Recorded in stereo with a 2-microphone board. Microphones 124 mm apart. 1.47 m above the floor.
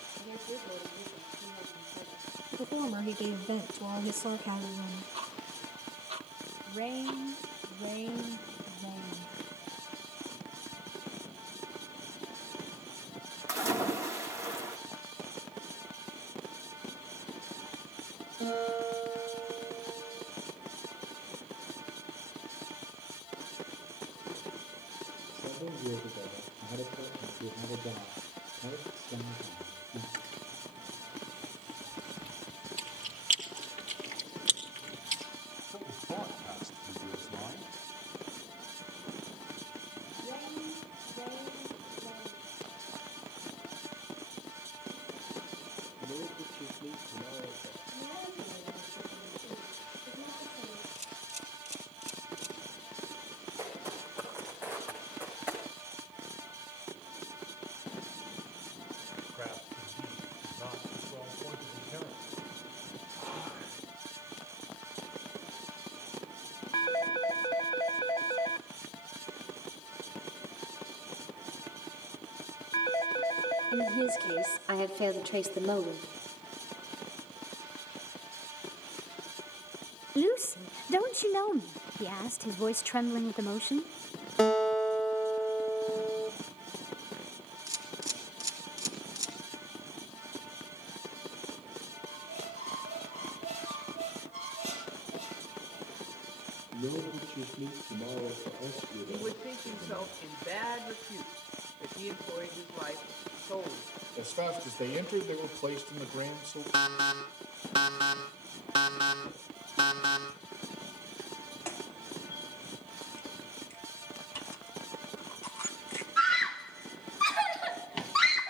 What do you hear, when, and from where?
0.2 s a woman speaking: 60° right (ahead or behind), 6 m
2.5 s a woman speaking: 50° right (ahead or behind), 1.7 m
5.1 s ticking: 55° right (ahead or behind), 0.9 m
6.7 s a woman speaking: 50° right (ahead or behind), 1.2 m
13.5 s a splash: 25° right (ahead or behind), 2 m
18.4 s a guitar: 50° right (ahead or behind), 7 m
25.3 s a man speaking: 80° right, 5 m
30.1 s chewing: 85° right, 2.5 m
35.7 s a man speaking: 5° right (ahead or behind), 3.5 m
40.2 s a woman speaking: 85° right, 5.5 m
46.0 s a man speaking: 5° left (ahead or behind), 3.5 m
47.9 s a woman speaking: 85° right, 6.5 m
51.0 s a camera shutter: 70° right (ahead or behind), 6 m
53.6 s footsteps: 25° right (ahead or behind), 8.5 m; by 55.6 s 10° right (ahead or behind), 6 m
59.3 s a man speaking: 15° right (ahead or behind), 6 m
63.2 s whispering: 5° right (ahead or behind), 1.4 m
66.7 s a phone ringing: 35° left (ahead or behind), 0.8 m
73.7 s a woman speaking: 40° right (ahead or behind), 3 m
80.2 s a woman speaking: 15° left (ahead or behind), 0.6 m
84.4 s a guitar: 5° left (ahead or behind), 0.8 m
87.7 s a camera shutter: 30° right (ahead or behind), 3 m
92.0 s a squeak: 65° right (ahead or behind), 6 m
96.7 s a man speaking: 55° right (ahead or behind), 3.5 m
99.1 s a man speaking: 5° right (ahead or behind), 2 m
104.2 s a man speaking: 80° right, 2.5 m
106.7 s an alarm: 45° right (ahead or behind), 3.5 m
109.2 s a crack: 20° left (ahead or behind), 1.3 m
116.2 s a scream: 5° left (ahead or behind), 2.5 m